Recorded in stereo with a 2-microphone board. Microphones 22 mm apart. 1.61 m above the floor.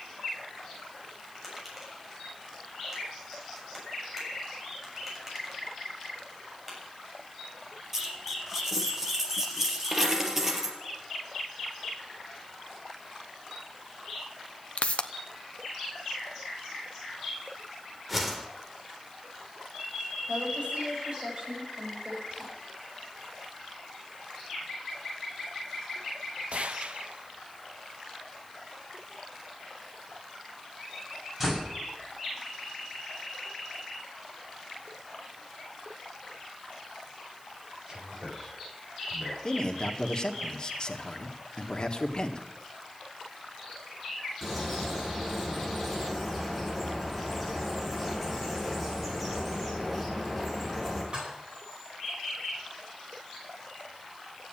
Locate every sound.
1.4 s tapping: 15° right (ahead or behind), 7 m
7.9 s a dropped coin: 15° right (ahead or behind), 3.5 m
14.8 s a pop: 75° left (ahead or behind), 0.9 m
18.1 s a whoosh: 5° right (ahead or behind), 1.9 m
20.3 s a woman speaking: 50° right (ahead or behind), 8.5 m
26.5 s a gunshot: 75° right (ahead or behind), 0.8 m
31.4 s a door slam: 10° right (ahead or behind), 6.5 m
37.9 s a man speaking: 30° right (ahead or behind), 6.5 m
39.4 s a man speaking: 35° left (ahead or behind), 1.7 m
44.4 s a bird: 5° right (ahead or behind), 6.5 m
51.1 s dishes clattering: 45° right (ahead or behind), 9.5 m